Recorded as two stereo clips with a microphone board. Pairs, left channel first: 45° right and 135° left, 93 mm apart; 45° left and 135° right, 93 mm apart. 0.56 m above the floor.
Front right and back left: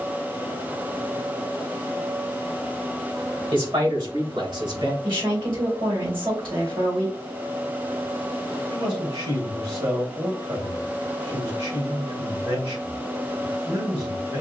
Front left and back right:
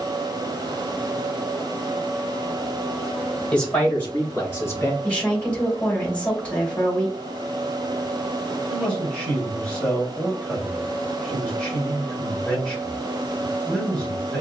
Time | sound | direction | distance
3.5 | a man speaking | 125° left | 2 m
5.0 | a woman speaking | 120° left | 2 m
8.7 | a man speaking | 125° left | 3 m